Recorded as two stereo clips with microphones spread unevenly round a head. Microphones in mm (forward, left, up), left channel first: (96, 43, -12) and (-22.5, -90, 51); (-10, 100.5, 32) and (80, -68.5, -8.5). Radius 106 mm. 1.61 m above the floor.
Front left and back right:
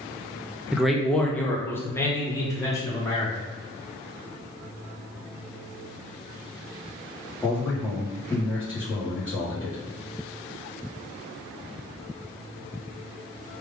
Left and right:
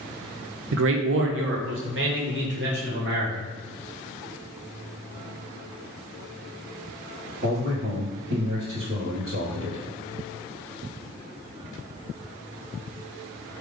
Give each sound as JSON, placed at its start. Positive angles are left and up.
{"t": 0.7, "sound": "a man speaking", "azimuth_deg": -70, "distance_m": 0.5}
{"t": 7.4, "sound": "a man speaking", "azimuth_deg": -35, "distance_m": 1.4}